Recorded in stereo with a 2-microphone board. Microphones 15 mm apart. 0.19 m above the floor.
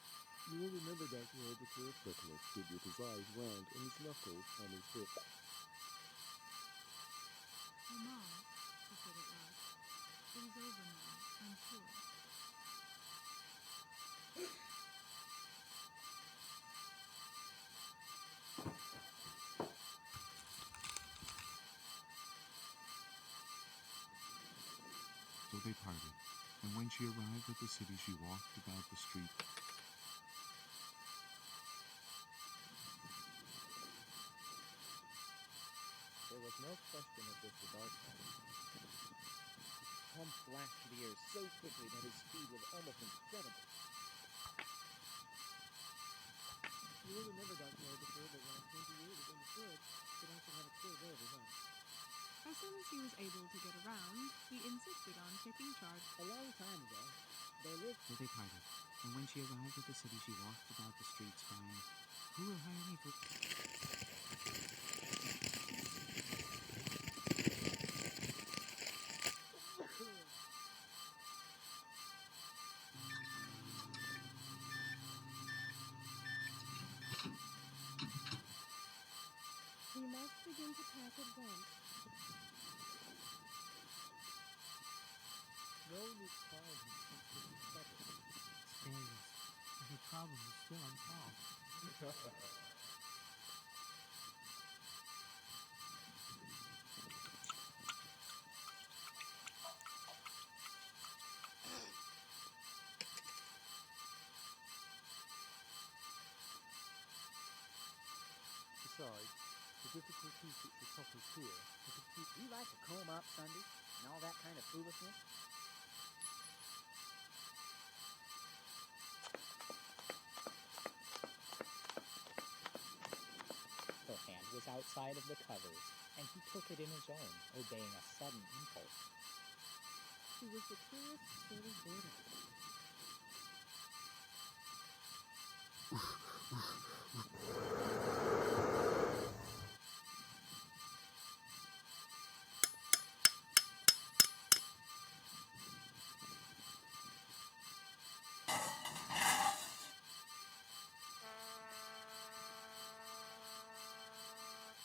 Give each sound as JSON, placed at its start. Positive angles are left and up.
{"t": 0.5, "sound": "a man speaking", "side_deg": -40}
{"t": 2.0, "sound": "a man speaking", "side_deg": -70}
{"t": 5.2, "sound": "a pop", "side_deg": 15}
{"t": 7.9, "sound": "a woman speaking", "side_deg": 10}
{"t": 14.3, "sound": "a sneeze", "side_deg": -15}
{"t": 18.6, "sound": "running footsteps", "side_deg": 20}
{"t": 20.1, "sound": "tearing paper", "side_deg": 40}
{"t": 25.5, "sound": "a man speaking", "side_deg": 20}
{"t": 29.4, "sound": "a dropped coin", "side_deg": 0}
{"t": 36.3, "sound": "a man speaking", "side_deg": 35}
{"t": 40.1, "sound": "a man speaking", "side_deg": -55}
{"t": 44.5, "sound": "a crack", "side_deg": 35}
{"t": 47.0, "sound": "a man speaking", "side_deg": -80}
{"t": 52.5, "sound": "a woman speaking", "side_deg": 50}
{"t": 56.2, "sound": "a man speaking", "side_deg": -40}
{"t": 58.1, "sound": "a man speaking", "side_deg": -40}
{"t": 63.2, "sound": "crumpling", "side_deg": 55}
{"t": 69.5, "sound": "a sneeze", "side_deg": -55}
{"t": 72.9, "sound": "a microwave", "side_deg": 30}
{"t": 79.9, "sound": "a woman speaking", "side_deg": 10}
{"t": 85.8, "sound": "a man speaking", "side_deg": -30}
{"t": 88.7, "sound": "a man speaking", "side_deg": 30}
{"t": 91.7, "sound": "laughter", "side_deg": 20}
{"t": 97.1, "sound": "a running tap", "side_deg": 45}
{"t": 101.6, "sound": "a cough", "side_deg": -65}
{"t": 103.0, "sound": "a dropped coin", "side_deg": 70}
{"t": 108.8, "sound": "a man speaking", "side_deg": 75}
{"t": 112.3, "sound": "a man speaking", "side_deg": 55}
{"t": 116.2, "sound": "a clink", "side_deg": 30}
{"t": 119.2, "sound": "running footsteps", "side_deg": 30}
{"t": 124.1, "sound": "a man speaking", "side_deg": 50}
{"t": 130.4, "sound": "a woman speaking", "side_deg": -40}
{"t": 135.9, "sound": "breathing", "side_deg": -20}
{"t": 137.3, "sound": "breathing", "side_deg": -35}
{"t": 142.6, "sound": "hammering", "side_deg": 25}
{"t": 148.5, "sound": "dishes clattering", "side_deg": -10}
{"t": 151.2, "sound": "a trumpet", "side_deg": -35}